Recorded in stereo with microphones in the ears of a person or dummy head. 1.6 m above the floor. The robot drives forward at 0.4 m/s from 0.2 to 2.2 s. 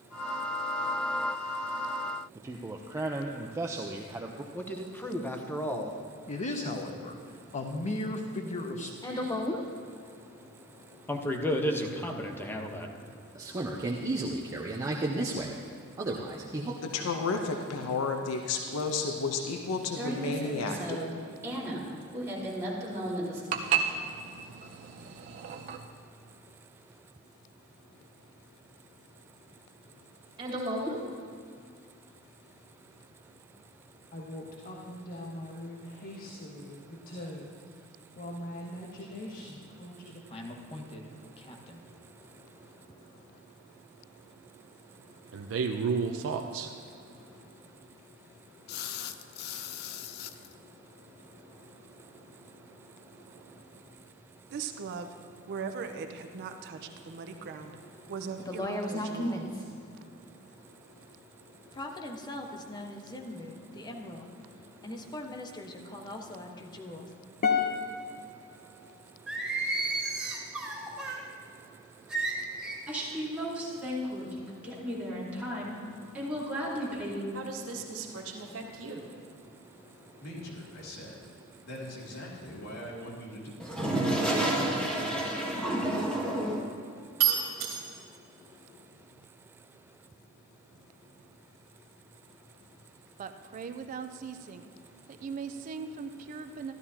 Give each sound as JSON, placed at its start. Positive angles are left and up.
{"t": 2.4, "sound": "a man speaking", "side_deg": -15, "distance_m": 0.6}
{"t": 4.5, "sound": "a man speaking", "side_deg": 5, "distance_m": 1.0}
{"t": 6.3, "sound": "a man speaking", "side_deg": 35, "distance_m": 1.0}
{"t": 9.0, "sound": "a woman speaking", "side_deg": 20, "distance_m": 0.9}
{"t": 11.1, "sound": "a man speaking", "side_deg": 10, "distance_m": 1.1}
{"t": 13.3, "sound": "a man speaking", "side_deg": -20, "distance_m": 0.6}
{"t": 16.8, "sound": "a woman speaking", "side_deg": 70, "distance_m": 0.9}
{"t": 20.0, "sound": "a woman speaking", "side_deg": -15, "distance_m": 4.5}
{"t": 23.5, "sound": "dishes clattering", "side_deg": -40, "distance_m": 0.7}
{"t": 30.4, "sound": "a woman speaking", "side_deg": -30, "distance_m": 2.5}
{"t": 34.1, "sound": "a woman speaking", "side_deg": 50, "distance_m": 1.3}
{"t": 40.3, "sound": "a man speaking", "side_deg": 30, "distance_m": 1.4}
{"t": 45.3, "sound": "a man speaking", "side_deg": -75, "distance_m": 0.6}
{"t": 48.7, "sound": "a splash", "side_deg": 55, "distance_m": 0.5}
{"t": 54.5, "sound": "a woman speaking", "side_deg": -65, "distance_m": 0.9}
{"t": 58.4, "sound": "a woman speaking", "side_deg": 15, "distance_m": 1.3}
{"t": 61.6, "sound": "a woman speaking", "side_deg": 25, "distance_m": 1.3}
{"t": 67.4, "sound": "a guitar", "side_deg": 45, "distance_m": 1.0}
{"t": 69.3, "sound": "singing", "side_deg": -5, "distance_m": 1.6}
{"t": 72.9, "sound": "a woman speaking", "side_deg": -5, "distance_m": 4.0}
{"t": 77.3, "sound": "a woman speaking", "side_deg": -80, "distance_m": 1.6}
{"t": 80.2, "sound": "a man speaking", "side_deg": 85, "distance_m": 3.0}
{"t": 83.6, "sound": "a toilet flushing", "side_deg": 5, "distance_m": 1.8}
{"t": 87.2, "sound": "breaking glass", "side_deg": -55, "distance_m": 2.5}
{"t": 93.2, "sound": "a woman speaking", "side_deg": -45, "distance_m": 0.5}